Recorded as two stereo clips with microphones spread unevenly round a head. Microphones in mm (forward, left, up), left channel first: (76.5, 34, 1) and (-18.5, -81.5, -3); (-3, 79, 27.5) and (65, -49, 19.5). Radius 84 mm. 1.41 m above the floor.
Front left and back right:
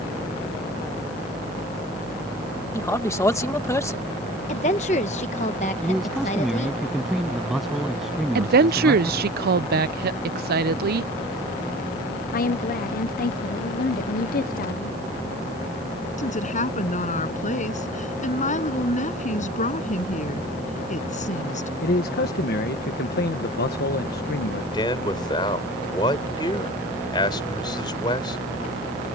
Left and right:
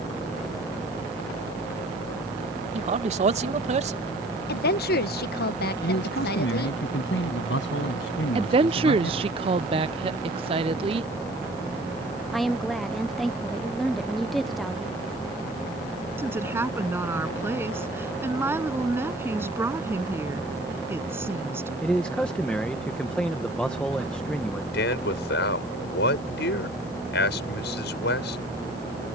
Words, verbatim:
You hardly saw a single person. Adventures, she called back excitedly. Adventures, she called back excitedly. I am glad and thankful that we learned it when we did, Sally. Since it happened on our place, and my little nephews brought him here, it seems. It is customary to complain of the bustle and strenuous. Dead without what, dear? Asked Missus West.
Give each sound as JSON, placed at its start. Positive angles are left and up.
{"t": 2.7, "sound": "a man speaking", "azimuth_deg": -20}
{"t": 4.5, "sound": "a woman speaking", "azimuth_deg": 105}
{"t": 5.8, "sound": "a man speaking", "azimuth_deg": 140}
{"t": 8.3, "sound": "a woman speaking", "azimuth_deg": -115}
{"t": 12.3, "sound": "a woman speaking", "azimuth_deg": 25}
{"t": 16.2, "sound": "a woman speaking", "azimuth_deg": 15}
{"t": 21.8, "sound": "a man speaking", "azimuth_deg": 35}
{"t": 24.7, "sound": "a man speaking", "azimuth_deg": 120}